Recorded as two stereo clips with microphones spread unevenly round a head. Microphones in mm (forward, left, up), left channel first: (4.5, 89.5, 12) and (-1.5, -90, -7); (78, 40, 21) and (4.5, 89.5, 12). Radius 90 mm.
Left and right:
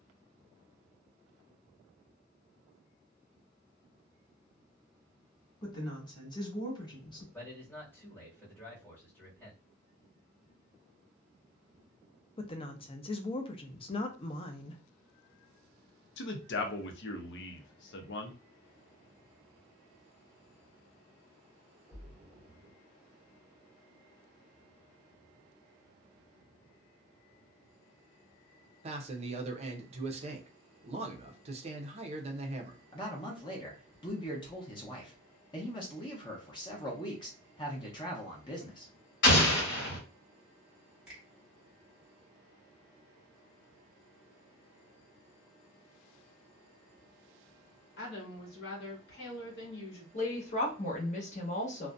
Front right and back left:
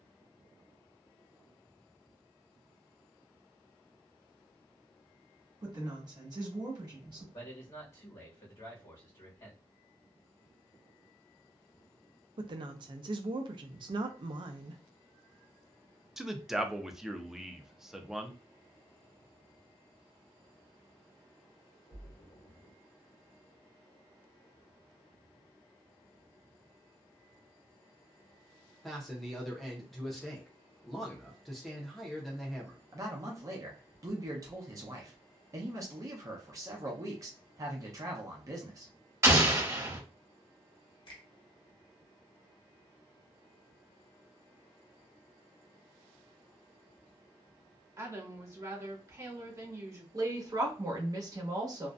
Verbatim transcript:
What the nonsense is Warburton's? But it is not too late for the Dry Forces to repent. What the nonsense is Warburton's, not mine. To the devil with your leave, said one. Fasten the other end to a stake, long enough to stand higher than the hammer. About a month later, Bluebeard told his wife that he must leave her for several weeks, having to travel on business. Adam was rather paler than usual. Lady Throckmorton missed him also.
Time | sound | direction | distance
5.6 | a woman speaking | 155° left | 1.2 m
7.3 | a man speaking | 5° left | 1.3 m
12.4 | a woman speaking | 150° left | 0.5 m
16.2 | a man speaking | 65° left | 0.6 m
21.9 | a splash | 35° right | 0.9 m
28.8 | a man speaking | 130° right | 0.6 m
32.9 | a man speaking | 150° left | 0.7 m
39.2 | an explosion | 105° left | 1.5 m
41.1 | a finger snap | 10° right | 1.2 m
48.0 | a woman speaking | 105° left | 1.3 m
50.1 | a woman speaking | 130° left | 1.1 m